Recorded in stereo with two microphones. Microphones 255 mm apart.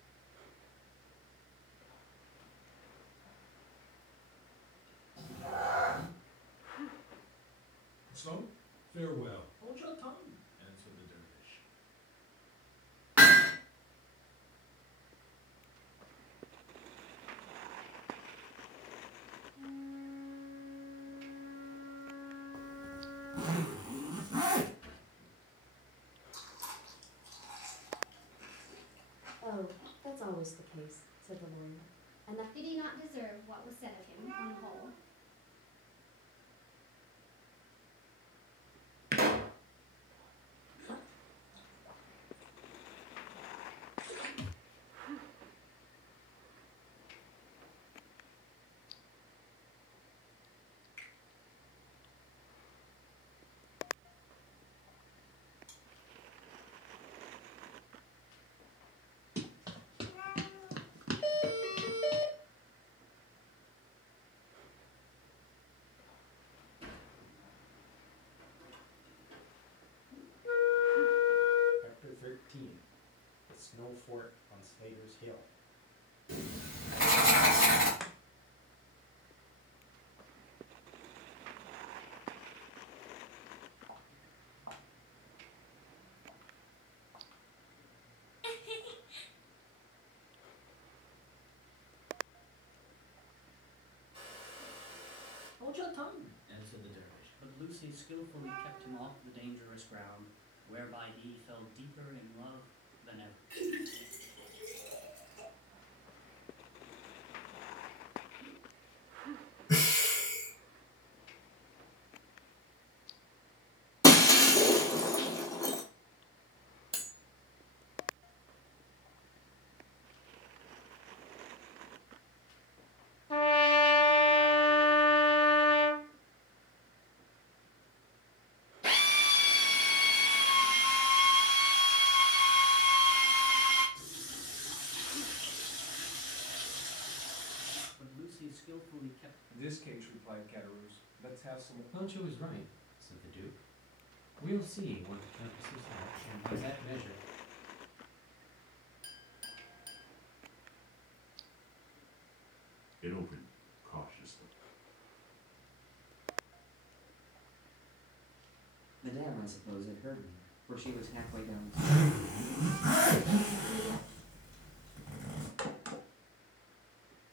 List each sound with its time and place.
5.2 s a cat meowing: 25° right (ahead or behind), 1.6 m
8.1 s a man speaking: 15° left (ahead or behind), 2.5 m
9.6 s a man speaking: 10° left (ahead or behind), 2.5 m
13.2 s hammering: 5° right (ahead or behind), 1.8 m
19.6 s a flute: 5° left (ahead or behind), 1.1 m
22.5 s a zipper: 15° right (ahead or behind), 0.5 m
24.8 s a sliding door: 5° left (ahead or behind), 2.5 m
26.3 s chewing: 10° right (ahead or behind), 1.1 m
29.4 s a woman speaking: 15° left (ahead or behind), 1.1 m
32.5 s a woman speaking: 35° right (ahead or behind), 1.3 m
39.1 s a pop: 40° right (ahead or behind), 0.5 m
40.8 s a splash: 15° left (ahead or behind), 1.8 m
44.4 s a thud: 80° left, 0.6 m
51.0 s a finger snap: 10° left (ahead or behind), 1.2 m
55.7 s chewing: 10° right (ahead or behind), 1.4 m
59.4 s running footsteps: 10° right (ahead or behind), 1.7 m; by 62.2 s 20° right (ahead or behind), 1.5 m
61.2 s a doorbell: 10° left (ahead or behind), 1.4 m
66.8 s a sliding door: 20° right (ahead or behind), 1.9 m
70.5 s a flute: 40° left (ahead or behind), 0.7 m
71.8 s a man speaking: 25° left (ahead or behind), 1.1 m
76.3 s writing: 50° right (ahead or behind), 1.3 m
78.0 s chopping: centre (ahead or behind), 0.6 m
83.9 s footsteps: 50° right (ahead or behind), 1.1 m; by 89.0 s 10° right (ahead or behind), 2 m
88.4 s a giggle: 20° left (ahead or behind), 0.7 m
94.1 s a hair dryer: 20° right (ahead or behind), 1.7 m
95.6 s a man speaking: 15° right (ahead or behind), 1.9 m
97.4 s a man speaking: 25° right (ahead or behind), 1.1 m
103.5 s a splash: 65° right (ahead or behind), 1.2 m
109.7 s breathing: 15° left (ahead or behind), 1.3 m
114.0 s breaking glass: 15° left (ahead or behind), 0.5 m
116.9 s cutlery clinking: 20° right (ahead or behind), 0.7 m
123.3 s a trumpet: 20° left (ahead or behind), 0.6 m
128.8 s a drill: 20° right (ahead or behind), 2.5 m
133.9 s a running tap: 30° right (ahead or behind), 1.9 m
138.0 s a man speaking: centre (ahead or behind), 1.9 m
139.5 s a man speaking: 10° right (ahead or behind), 1.2 m
141.9 s a man speaking: 25° left (ahead or behind), 1.5 m
146.2 s writing: 5° left (ahead or behind), 1.5 m
149.0 s a clink: 15° right (ahead or behind), 0.6 m
153.0 s a man speaking: 50° right (ahead or behind), 1.5 m
159.0 s a man speaking: 25° right (ahead or behind), 1.5 m
160.8 s a zipper: 10° right (ahead or behind), 2.5 m
165.6 s a crack: 60° right (ahead or behind), 0.8 m